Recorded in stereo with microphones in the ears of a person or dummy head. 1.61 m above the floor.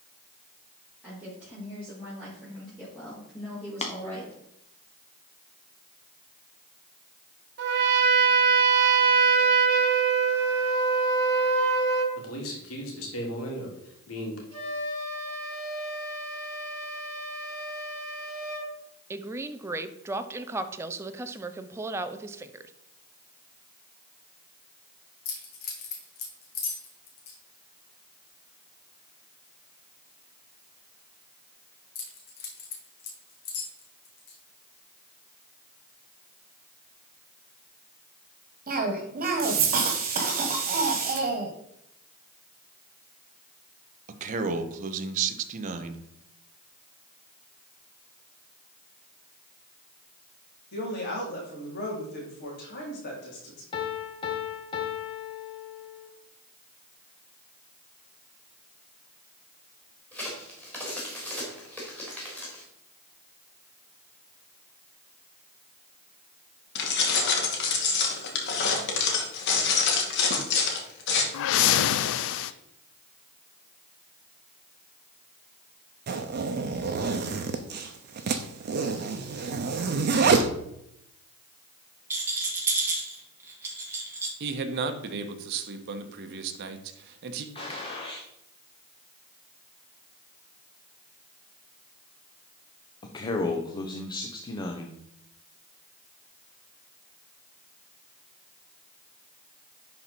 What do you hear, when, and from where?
1.0 s a woman speaking: 5° right (ahead or behind), 4.5 m; by 4.4 s 15° left (ahead or behind), 1.9 m
3.8 s tapping: 35° left (ahead or behind), 0.9 m
7.6 s a trumpet: 65° right (ahead or behind), 1.3 m
12.2 s a man speaking: 80° left, 2.5 m
14.5 s a flute: 35° right (ahead or behind), 3.5 m
19.1 s a woman speaking: 15° right (ahead or behind), 0.6 m
25.2 s keys jangling: 60° left (ahead or behind), 2 m
31.9 s keys jangling: 60° left (ahead or behind), 2 m
38.7 s a cough: 45° right (ahead or behind), 1.3 m
44.1 s a man speaking: 40° right (ahead or behind), 0.9 m
50.7 s a woman speaking: 60° left (ahead or behind), 3 m
53.7 s a piano: 25° left (ahead or behind), 1.0 m
60.1 s a crack: 10° left (ahead or behind), 3 m
66.8 s keys jangling: 65° left (ahead or behind), 2 m
71.3 s a whoosh: 75° left (ahead or behind), 0.5 m
76.1 s a zipper: 50° right (ahead or behind), 0.8 m
82.1 s a rattle: 15° right (ahead or behind), 2 m
84.4 s a man speaking: 60° right (ahead or behind), 1.0 m
87.5 s a gunshot: 30° left (ahead or behind), 1.6 m
93.0 s a man speaking: 30° left (ahead or behind), 0.7 m